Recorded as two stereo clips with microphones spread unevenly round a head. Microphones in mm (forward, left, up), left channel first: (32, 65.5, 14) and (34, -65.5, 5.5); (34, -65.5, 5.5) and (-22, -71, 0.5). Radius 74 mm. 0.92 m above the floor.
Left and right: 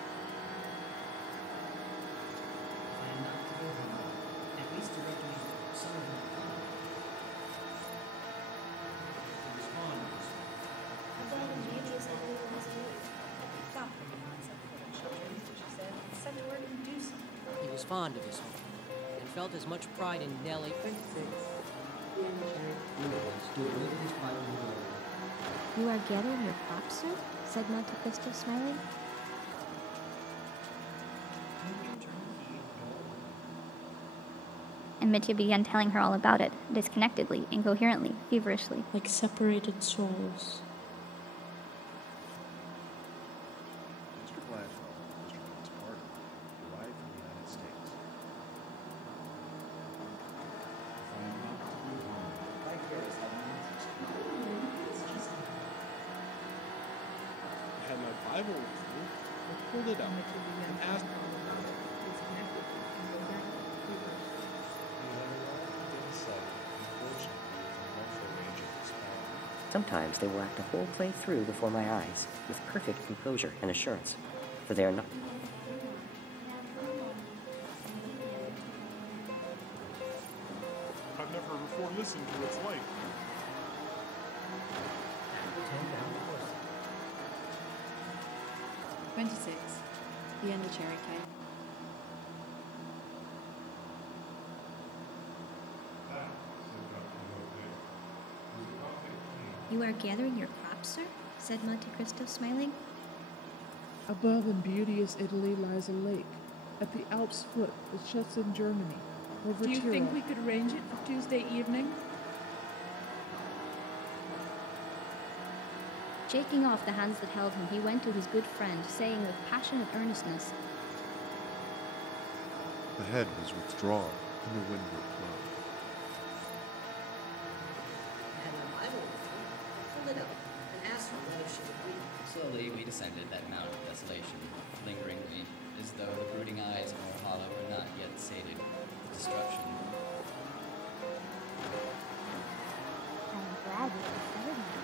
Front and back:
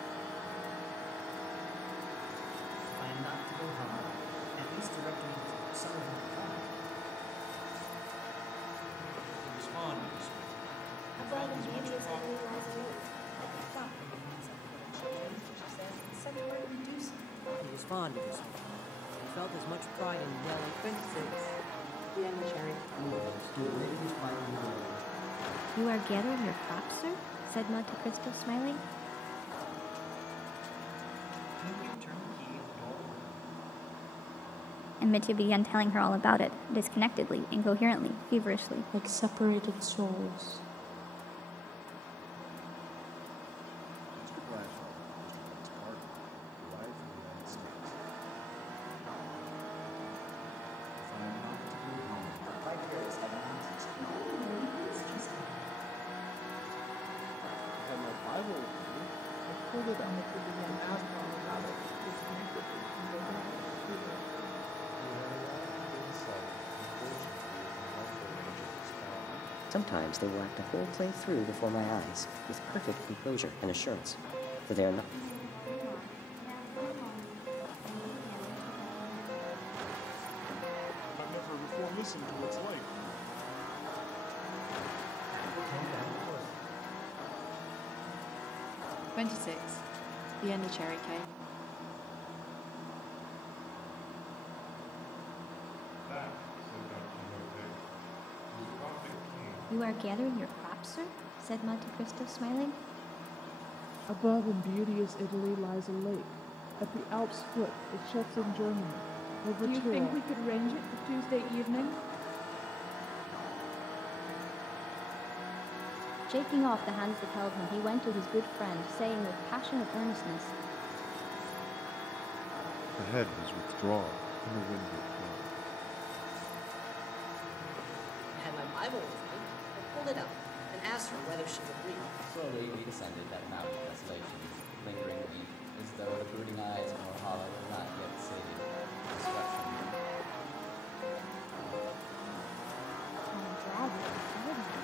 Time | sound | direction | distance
2.9 | a man speaking | 115° right | 6 m
9.4 | a man speaking | 90° right | 8 m
11.2 | a woman speaking | 60° right | 4.5 m
13.7 | a woman speaking | 15° right | 5 m
17.6 | a man speaking | straight ahead | 0.7 m
20.8 | a woman speaking | 75° right | 2.5 m
23.0 | a man speaking | 45° right | 6 m
25.8 | a woman speaking | 45° right | 0.6 m
31.6 | a man speaking | 65° right | 7 m
35.0 | a woman speaking | 15° left | 0.5 m
38.9 | a woman speaking | 145° left | 0.8 m
44.2 | a man speaking | 175° right | 2 m
51.0 | a man speaking | 155° right | 6.5 m
52.6 | a man speaking | 150° right | 6.5 m
54.0 | a woman speaking | 130° right | 8 m
57.8 | a man speaking | 60° left | 0.7 m
60.0 | a woman speaking | 115° left | 2.5 m
65.0 | a man speaking | 60° left | 2.5 m
69.7 | a man speaking | 15° left | 1.2 m
75.1 | a woman speaking | 50° right | 7 m
81.2 | a man speaking | 20° left | 1.5 m
85.3 | a man speaking | 150° left | 3.5 m
89.2 | a woman speaking | 70° right | 1.5 m
96.1 | a man speaking | 65° right | 7 m
99.7 | a woman speaking | 100° left | 1.5 m
104.1 | a woman speaking | 90° left | 0.6 m
109.6 | a woman speaking | 85° left | 1.3 m
116.3 | a woman speaking | 95° left | 0.6 m
123.0 | a man speaking | 10° right | 0.5 m
128.3 | a man speaking | 90° right | 4.5 m
132.3 | a man speaking | 70° left | 2.5 m
139.2 | a guitar | 80° right | 6 m
143.3 | a woman speaking | 10° right | 1.0 m